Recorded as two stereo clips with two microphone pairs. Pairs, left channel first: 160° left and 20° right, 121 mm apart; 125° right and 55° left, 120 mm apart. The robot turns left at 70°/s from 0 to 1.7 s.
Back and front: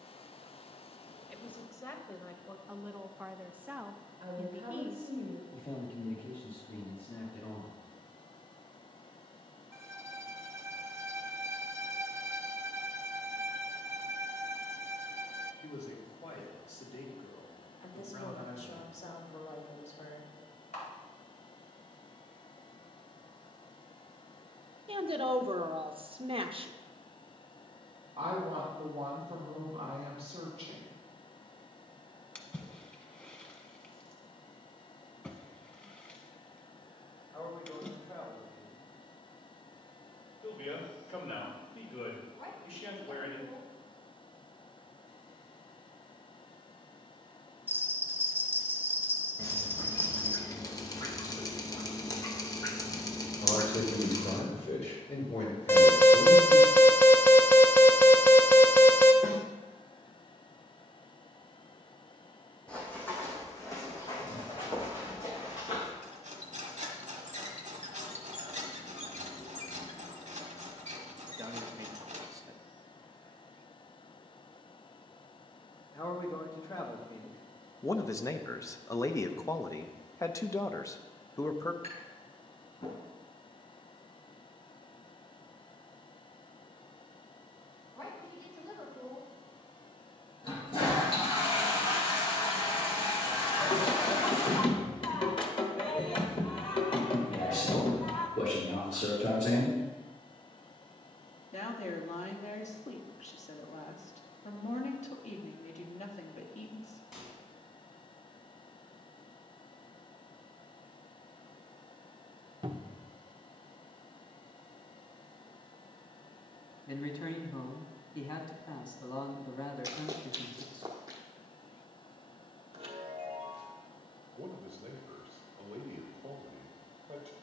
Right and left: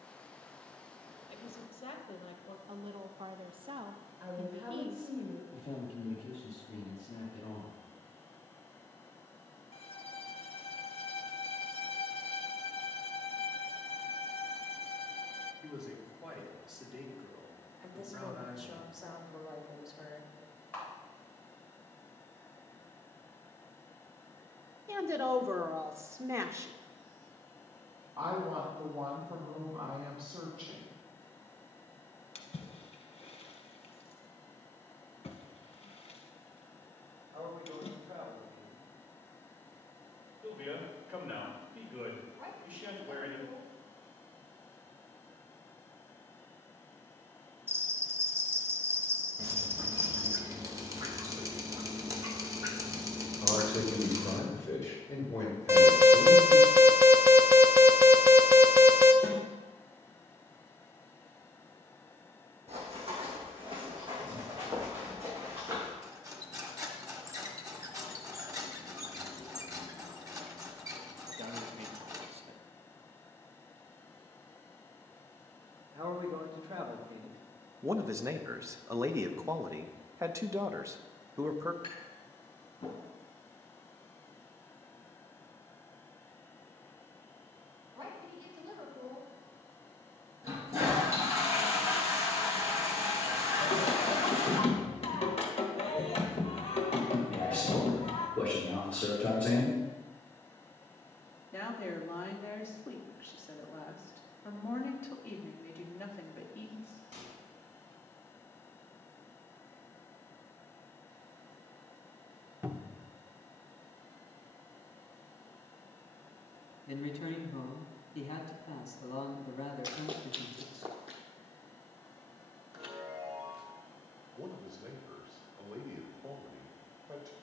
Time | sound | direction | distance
1.3 | a woman speaking | 115° right | 1.0 m
2.7 | a woman speaking | 55° left | 0.6 m
4.2 | a woman speaking | 15° left | 2.0 m
5.5 | a man speaking | 160° right | 1.7 m
9.7 | a violin | 90° right | 0.6 m
15.6 | a man speaking | 140° left | 2.5 m
17.8 | a woman speaking | 140° left | 2 m
20.7 | a camera shutter | 160° left | 4.5 m
24.9 | a woman speaking | straight ahead | 0.8 m
28.2 | a woman speaking | 15° left | 2.5 m
32.4 | a splash | 125° right | 1.1 m
37.3 | a man speaking | 95° left | 4.5 m
40.4 | a man speaking | 130° left | 3.5 m
42.4 | a woman speaking | 120° left | 2.5 m
47.7 | a bell | 35° left | 0.6 m
49.4 | dripping | 105° left | 1.1 m
53.4 | a man speaking | 170° left | 5 m
55.7 | an alarm | 100° left | 0.6 m
59.2 | a snare drum | 50° left | 2 m
62.7 | running footsteps | 80° left | 3 m
66.0 | cutlery clinking | 5° right | 1.4 m
71.3 | a man speaking | 40° left | 0.9 m
75.9 | a man speaking | 100° left | 1.6 m
77.8 | a man speaking | 105° left | 0.7 m
81.8 | tapping | 170° right | 3 m
88.0 | a woman speaking | 100° left | 2.5 m
90.4 | a toilet flushing | 120° left | 3 m
93.6 | singing | 160° right | 1.2 m
97.3 | a man speaking | 160° left | 3 m
101.5 | a woman speaking | 165° left | 1.5 m
107.1 | a microwave | 65° left | 5 m
112.6 | a cupboard door | straight ahead | 0.7 m
116.9 | a man speaking | 155° right | 1.6 m
119.8 | running footsteps | 25° left | 1.3 m
122.7 | a chime | 20° left | 2.0 m
124.3 | a man speaking | 5° left | 1.3 m